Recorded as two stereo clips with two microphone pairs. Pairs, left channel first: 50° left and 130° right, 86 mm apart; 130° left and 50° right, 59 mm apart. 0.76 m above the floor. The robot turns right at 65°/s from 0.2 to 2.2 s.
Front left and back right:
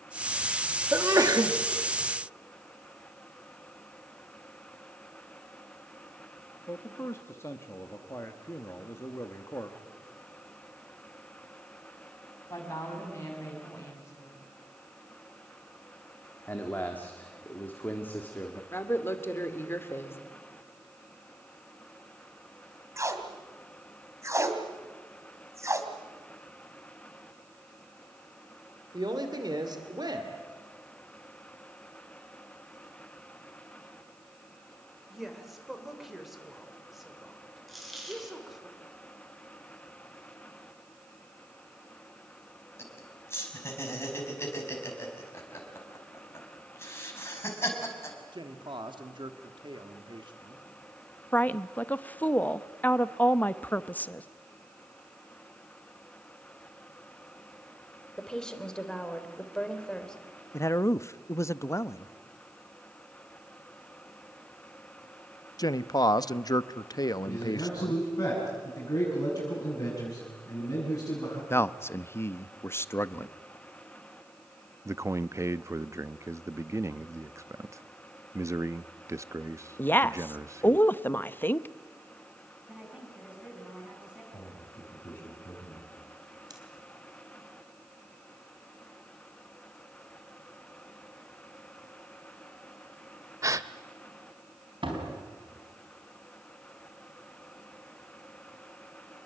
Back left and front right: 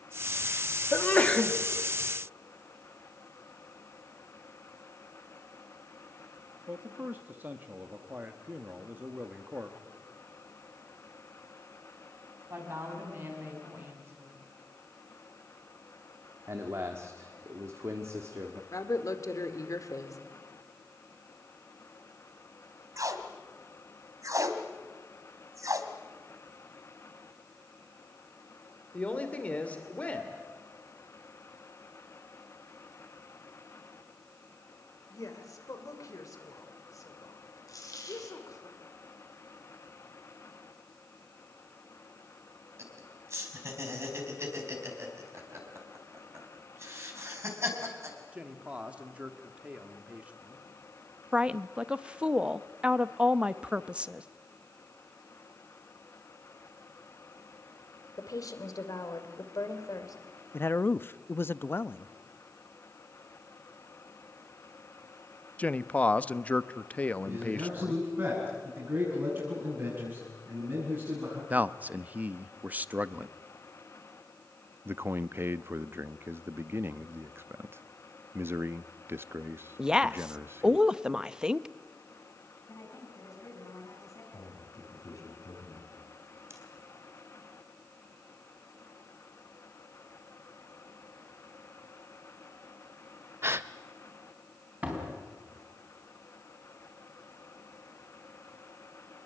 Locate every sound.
0.9 s a sneeze: 170° left, 1.5 m; by 1.5 s 150° right, 1.5 m
6.7 s a man speaking: 5° right, 1.3 m
12.5 s a woman speaking: 10° right, 6.5 m
16.5 s a man speaking: 20° right, 1.6 m
18.7 s a woman speaking: 110° left, 2.5 m
23.0 s tape being pulled: 75° right, 2.0 m
28.9 s a woman speaking: 165° right, 2.5 m
35.1 s a woman speaking: 145° left, 3 m
37.7 s a dropped coin: 140° left, 5.5 m
42.8 s laughter: 10° right, 6 m
48.3 s a man speaking: 120° right, 1.4 m
51.3 s a woman speaking: 5° right, 0.6 m
58.2 s a woman speaking: 130° left, 2.5 m
60.5 s a man speaking: 100° left, 0.5 m
65.6 s a man speaking: 70° left, 0.6 m
67.2 s a man speaking: 10° right, 8 m
71.5 s a man speaking: 5° right, 0.6 m
74.8 s a man speaking: 90° right, 0.6 m
79.8 s a woman speaking: 5° left, 0.6 m
82.7 s a woman speaking: 155° left, 7 m
84.3 s a man speaking: 120° left, 6.5 m
86.5 s scissors: 90° right, 3.5 m
93.4 s a gasp: 90° right, 0.7 m
94.8 s a door slam: 115° right, 4.5 m